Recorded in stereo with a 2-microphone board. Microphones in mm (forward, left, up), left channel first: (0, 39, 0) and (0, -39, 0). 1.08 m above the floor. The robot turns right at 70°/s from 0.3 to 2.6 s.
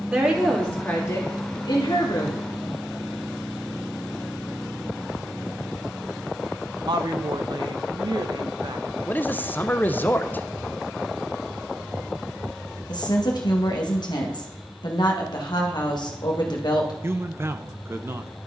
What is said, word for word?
There he goes, cried Dick. In her room. Our reward, lady. Really fast. What is a summer resort? The sense of humor is intense, but not of the hot house overdeveloped. Human power could not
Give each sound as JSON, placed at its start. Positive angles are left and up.
{"t": 0.1, "sound": "a woman speaking", "azimuth_deg": -20, "distance_m": 2.0}
{"t": 6.9, "sound": "a woman speaking", "side_deg": -65, "distance_m": 0.8}
{"t": 9.1, "sound": "a man speaking", "side_deg": 25, "distance_m": 0.5}
{"t": 12.9, "sound": "a woman speaking", "side_deg": 70, "distance_m": 1.5}
{"t": 17.0, "sound": "a man speaking", "side_deg": -35, "distance_m": 0.6}